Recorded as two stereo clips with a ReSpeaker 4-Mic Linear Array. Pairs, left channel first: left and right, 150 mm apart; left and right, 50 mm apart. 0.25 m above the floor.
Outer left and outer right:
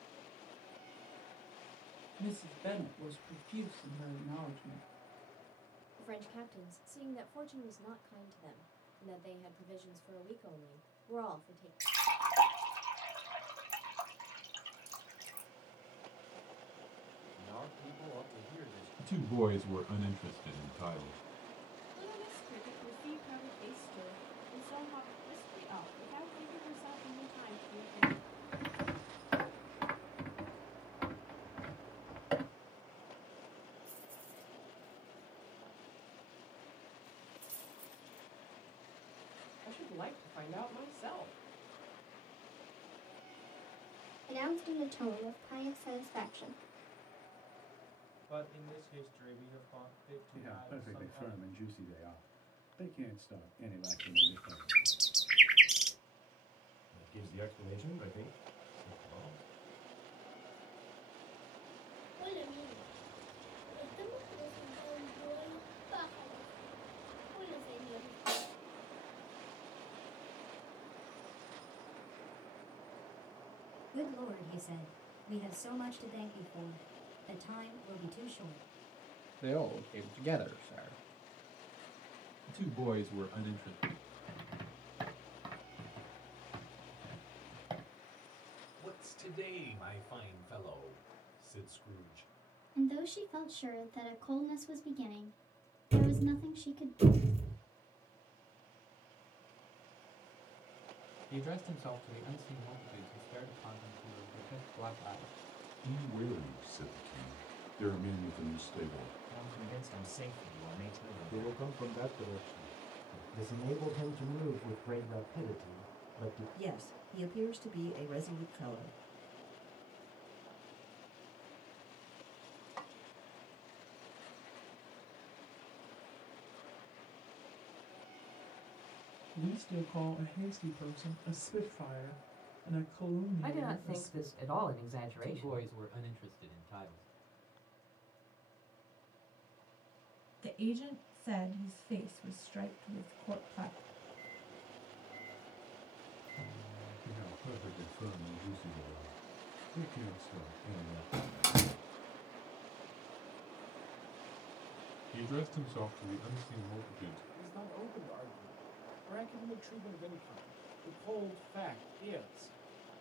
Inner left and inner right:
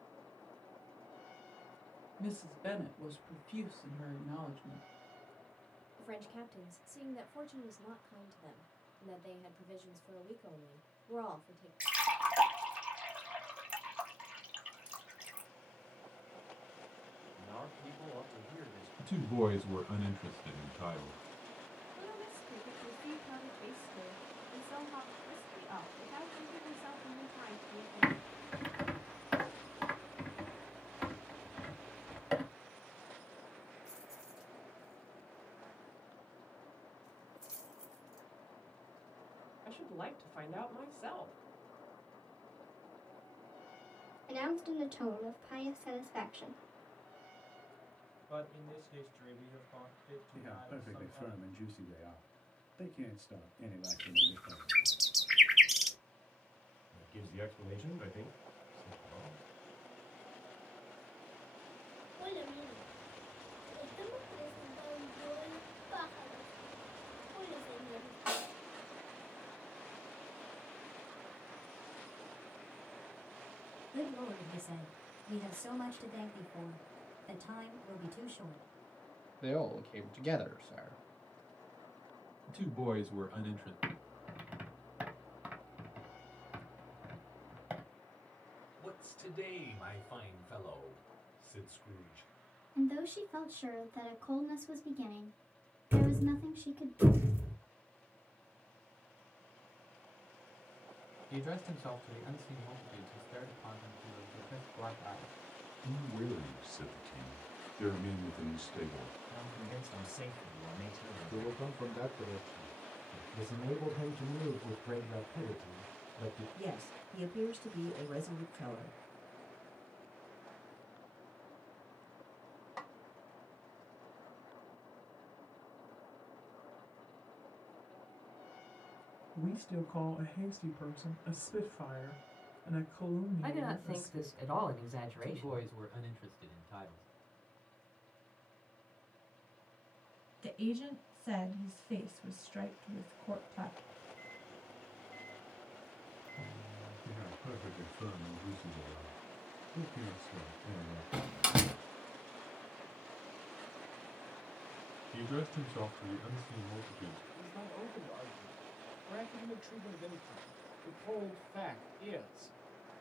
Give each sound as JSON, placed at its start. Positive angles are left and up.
{"t": 2.2, "sound": "a woman speaking", "side_deg": 15, "distance_m": 1.0}
{"t": 6.0, "sound": "a woman speaking", "side_deg": 0, "distance_m": 1.1}
{"t": 11.8, "sound": "a splash", "side_deg": -25, "distance_m": 0.9}
{"t": 17.4, "sound": "a man speaking", "side_deg": -15, "distance_m": 1.1}
{"t": 19.0, "sound": "a man speaking", "side_deg": -20, "distance_m": 1.8}
{"t": 22.0, "sound": "a woman speaking", "side_deg": -40, "distance_m": 1.2}
{"t": 28.0, "sound": "typing on a keyboard", "side_deg": 5, "distance_m": 1.2}
{"t": 33.9, "sound": "keys jangling", "side_deg": -15, "distance_m": 1.3}
{"t": 39.6, "sound": "a woman speaking", "side_deg": 20, "distance_m": 1.1}
{"t": 44.3, "sound": "a woman speaking", "side_deg": -20, "distance_m": 1.0}
{"t": 48.3, "sound": "a man speaking", "side_deg": 0, "distance_m": 1.8}
{"t": 50.3, "sound": "a man speaking", "side_deg": 10, "distance_m": 1.2}
{"t": 53.8, "sound": "a bird", "side_deg": -5, "distance_m": 0.6}
{"t": 56.9, "sound": "a man speaking", "side_deg": 25, "distance_m": 1.3}
{"t": 62.2, "sound": "a child speaking", "side_deg": -55, "distance_m": 1.7}
{"t": 68.3, "sound": "a snare drum", "side_deg": -20, "distance_m": 1.5}
{"t": 73.9, "sound": "a woman speaking", "side_deg": -50, "distance_m": 1.7}
{"t": 79.4, "sound": "a man speaking", "side_deg": 10, "distance_m": 1.0}
{"t": 82.5, "sound": "a man speaking", "side_deg": -20, "distance_m": 1.1}
{"t": 83.8, "sound": "typing on a keyboard", "side_deg": -30, "distance_m": 1.2}
{"t": 88.8, "sound": "a man speaking", "side_deg": 25, "distance_m": 1.2}
{"t": 92.8, "sound": "a woman speaking", "side_deg": -35, "distance_m": 1.6}
{"t": 95.9, "sound": "a thud", "side_deg": -45, "distance_m": 1.0}
{"t": 101.3, "sound": "a man speaking", "side_deg": 10, "distance_m": 1.6}
{"t": 105.8, "sound": "a man speaking", "side_deg": 15, "distance_m": 0.9}
{"t": 109.3, "sound": "a man speaking", "side_deg": -20, "distance_m": 1.6}
{"t": 111.3, "sound": "a man speaking", "side_deg": -15, "distance_m": 1.6}
{"t": 113.3, "sound": "a man speaking", "side_deg": 0, "distance_m": 1.8}
{"t": 116.5, "sound": "a woman speaking", "side_deg": -40, "distance_m": 1.4}
{"t": 122.8, "sound": "a snare drum", "side_deg": 0, "distance_m": 0.7}
{"t": 129.3, "sound": "a woman speaking", "side_deg": 25, "distance_m": 1.3}
{"t": 133.4, "sound": "a man speaking", "side_deg": -20, "distance_m": 1.4}
{"t": 135.2, "sound": "a man speaking", "side_deg": -20, "distance_m": 1.7}
{"t": 140.4, "sound": "a woman speaking", "side_deg": -15, "distance_m": 1.6}
{"t": 143.8, "sound": "a microwave", "side_deg": 15, "distance_m": 0.7}
{"t": 147.1, "sound": "a man speaking", "side_deg": -45, "distance_m": 2.0}
{"t": 151.1, "sound": "a door slam", "side_deg": -20, "distance_m": 0.7}
{"t": 155.1, "sound": "a man speaking", "side_deg": -25, "distance_m": 2.0}
{"t": 157.3, "sound": "a man speaking", "side_deg": -15, "distance_m": 1.0}